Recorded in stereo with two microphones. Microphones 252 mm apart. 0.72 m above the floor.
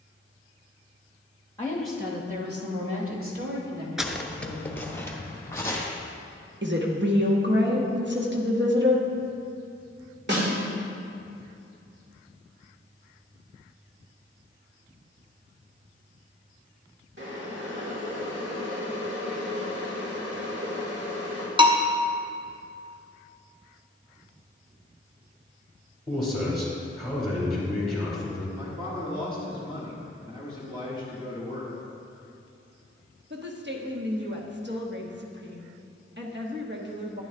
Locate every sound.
1.6 s a woman speaking: 20° left (ahead or behind), 1.1 m; by 4.9 s 70° right (ahead or behind), 4 m
4.0 s footsteps: centre (ahead or behind), 0.7 m; by 5.8 s 10° left (ahead or behind), 2.0 m
6.6 s a woman speaking: 45° right (ahead or behind), 0.9 m
10.3 s a snare drum: 45° right (ahead or behind), 1.8 m
17.2 s boiling: 50° right (ahead or behind), 1.7 m
21.6 s a bell: 20° right (ahead or behind), 0.8 m
26.1 s a man speaking: centre (ahead or behind), 2 m
28.6 s a man speaking: 15° right (ahead or behind), 1.5 m
33.3 s a woman speaking: 45° right (ahead or behind), 1.0 m